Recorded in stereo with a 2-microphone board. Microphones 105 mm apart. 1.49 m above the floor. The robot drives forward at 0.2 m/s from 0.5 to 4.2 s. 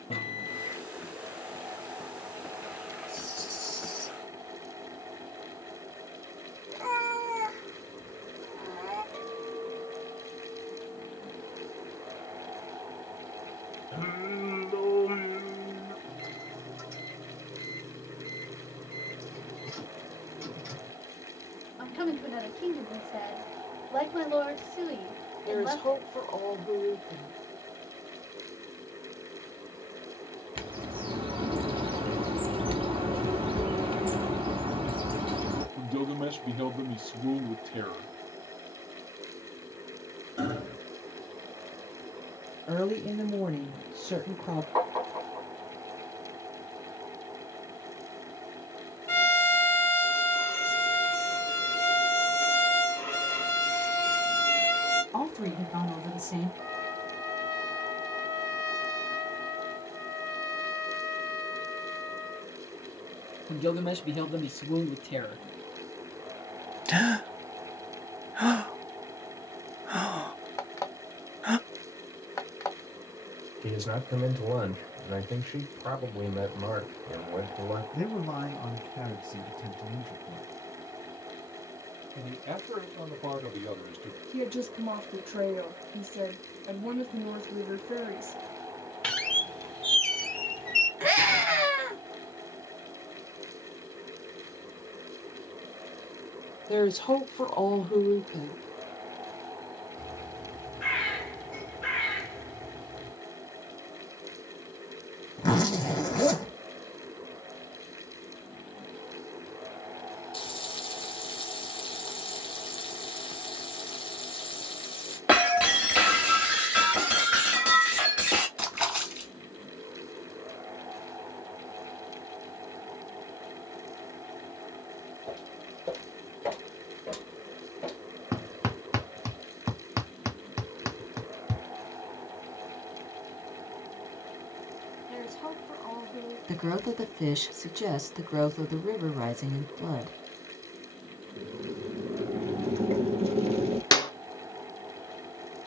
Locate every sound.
0.1 s a microwave: 70° left (ahead or behind), 0.6 m
3.1 s a rattle: 10° left (ahead or behind), 1.9 m; by 4.1 s 5° left (ahead or behind), 2 m
6.7 s a cat meowing: 30° right (ahead or behind), 0.8 m
9.1 s a clink: 5° right (ahead or behind), 1.4 m
13.9 s singing: 60° left (ahead or behind), 0.9 m
16.1 s a microwave: 25° right (ahead or behind), 1.5 m
21.8 s a woman speaking: centre (ahead or behind), 2 m
25.4 s a woman speaking: 40° left (ahead or behind), 1.4 m
30.6 s a bird: 60° right (ahead or behind), 0.7 m
35.8 s a man speaking: 60° right (ahead or behind), 0.9 m
40.4 s hammering: 40° right (ahead or behind), 1.8 m
42.7 s a woman speaking: 10° right (ahead or behind), 0.9 m
44.8 s tapping: 40° right (ahead or behind), 1.2 m
49.1 s a violin: 20° left (ahead or behind), 0.8 m
55.1 s a woman speaking: 10° right (ahead or behind), 2.0 m
56.6 s a trumpet: 35° right (ahead or behind), 1.0 m
63.5 s a man speaking: 70° left (ahead or behind), 1.1 m
66.8 s a gasp: 10° right (ahead or behind), 0.6 m
70.6 s an alarm clock: 25° left (ahead or behind), 0.6 m
73.6 s a man speaking: 45° right (ahead or behind), 1.7 m
77.9 s a man speaking: 40° left (ahead or behind), 1.6 m
82.2 s a man speaking: 80° right, 1.2 m
84.3 s a woman speaking: 70° right (ahead or behind), 1.5 m
89.0 s a squeak: 10° left (ahead or behind), 0.7 m
91.0 s a scream: 20° right (ahead or behind), 1.5 m
96.7 s a woman speaking: 45° left (ahead or behind), 0.8 m
100.0 s a bird: 5° left (ahead or behind), 2 m
105.4 s a zipper: 40° left (ahead or behind), 1.6 m
110.3 s frying: 55° left (ahead or behind), 0.7 m
115.3 s breaking glass: 15° right (ahead or behind), 1.0 m
118.6 s a splash: 15° right (ahead or behind), 1.0 m
125.3 s footsteps: 40° right (ahead or behind), 1.9 m; by 128.0 s 15° left (ahead or behind), 1.5 m
128.3 s hammering: 30° right (ahead or behind), 0.7 m
135.1 s a woman speaking: 5° left (ahead or behind), 2.5 m
136.5 s a woman speaking: 30° right (ahead or behind), 0.8 m
141.4 s boiling: 75° right (ahead or behind), 0.6 m
143.9 s a clap: 40° left (ahead or behind), 0.8 m